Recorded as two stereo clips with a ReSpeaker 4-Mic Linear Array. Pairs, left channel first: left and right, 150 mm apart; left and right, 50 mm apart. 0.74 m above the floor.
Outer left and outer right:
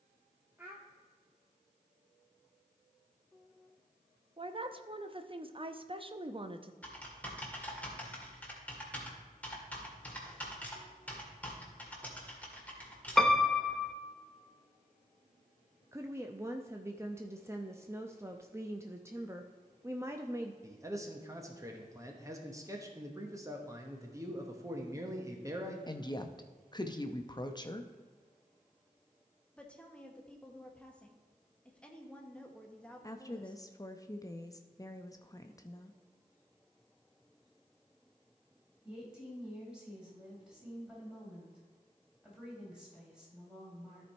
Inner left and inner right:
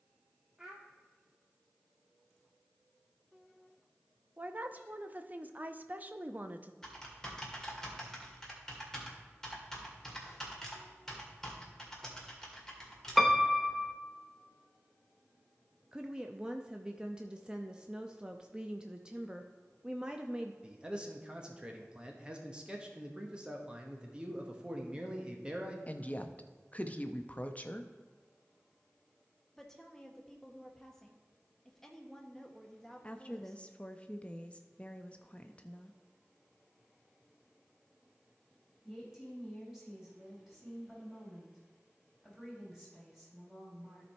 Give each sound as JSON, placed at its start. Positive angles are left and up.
{"t": 0.6, "sound": "a child speaking", "side_deg": -15, "distance_m": 0.8}
{"t": 4.4, "sound": "a woman speaking", "side_deg": -35, "distance_m": 0.6}
{"t": 6.8, "sound": "typing on a keyboard", "side_deg": 10, "distance_m": 2.0}
{"t": 13.2, "sound": "a piano", "side_deg": 5, "distance_m": 0.6}
{"t": 15.9, "sound": "a woman speaking", "side_deg": -15, "distance_m": 0.6}
{"t": 20.6, "sound": "a man speaking", "side_deg": -20, "distance_m": 1.0}
{"t": 25.9, "sound": "a woman speaking", "side_deg": 30, "distance_m": 0.6}
{"t": 29.6, "sound": "a woman speaking", "side_deg": 10, "distance_m": 1.1}
{"t": 33.0, "sound": "a woman speaking", "side_deg": 25, "distance_m": 0.5}
{"t": 38.9, "sound": "a woman speaking", "side_deg": -5, "distance_m": 3.0}